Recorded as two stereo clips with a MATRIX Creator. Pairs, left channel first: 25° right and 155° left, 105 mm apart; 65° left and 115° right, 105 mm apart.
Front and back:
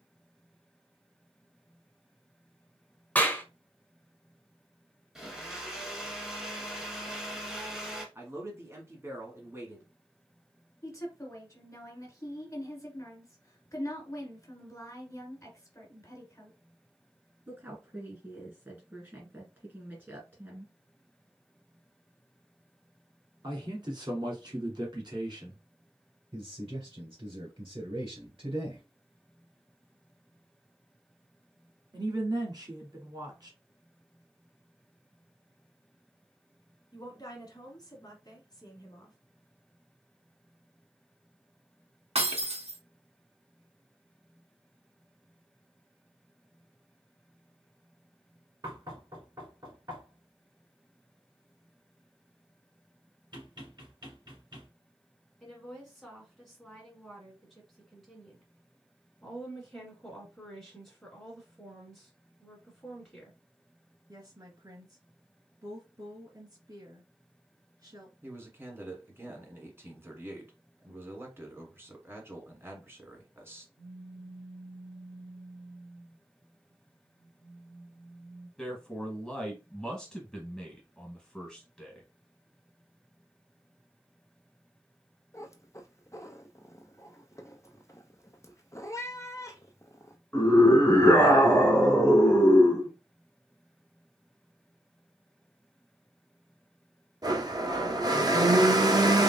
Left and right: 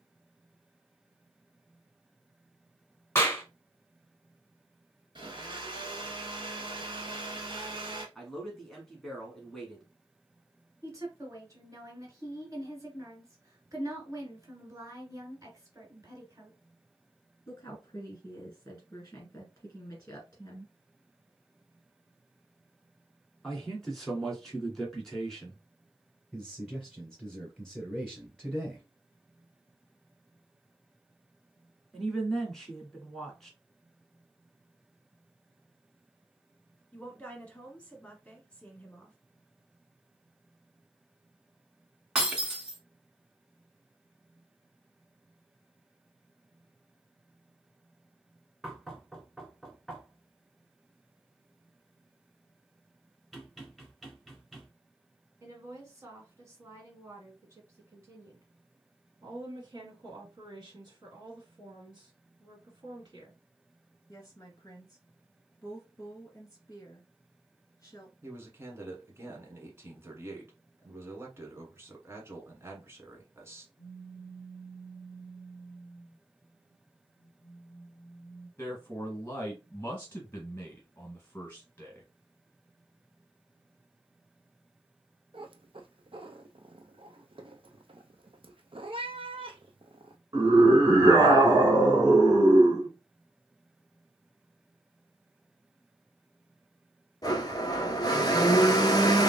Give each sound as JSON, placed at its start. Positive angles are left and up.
{"t": 3.1, "sound": "a clap", "azimuth_deg": 30, "distance_m": 0.9}
{"t": 5.2, "sound": "a blender", "azimuth_deg": -115, "distance_m": 1.2}
{"t": 8.2, "sound": "a man speaking", "azimuth_deg": 150, "distance_m": 1.1}
{"t": 10.8, "sound": "a woman speaking", "azimuth_deg": -70, "distance_m": 1.7}
{"t": 17.5, "sound": "a woman speaking", "azimuth_deg": 105, "distance_m": 1.8}
{"t": 23.4, "sound": "a man speaking", "azimuth_deg": 155, "distance_m": 1.6}
{"t": 26.3, "sound": "a man speaking", "azimuth_deg": 155, "distance_m": 2.5}
{"t": 31.9, "sound": "a woman speaking", "azimuth_deg": 155, "distance_m": 1.3}
{"t": 36.9, "sound": "a woman speaking", "azimuth_deg": -5, "distance_m": 1.4}
{"t": 42.1, "sound": "breaking glass", "azimuth_deg": 165, "distance_m": 2.0}
{"t": 48.6, "sound": "knocking", "azimuth_deg": 155, "distance_m": 1.7}
{"t": 55.4, "sound": "a woman speaking", "azimuth_deg": -105, "distance_m": 1.6}
{"t": 59.2, "sound": "a woman speaking", "azimuth_deg": -95, "distance_m": 1.6}
{"t": 64.1, "sound": "a woman speaking", "azimuth_deg": 120, "distance_m": 2.0}
{"t": 68.2, "sound": "a man speaking", "azimuth_deg": -155, "distance_m": 1.2}
{"t": 73.8, "sound": "a pop", "azimuth_deg": -35, "distance_m": 1.3}
{"t": 78.6, "sound": "a man speaking", "azimuth_deg": 55, "distance_m": 1.4}
{"t": 85.3, "sound": "a cat meowing", "azimuth_deg": -80, "distance_m": 0.6}
{"t": 90.3, "sound": "a scream", "azimuth_deg": -85, "distance_m": 1.9}
{"t": 97.2, "sound": "a blender", "azimuth_deg": 115, "distance_m": 0.6}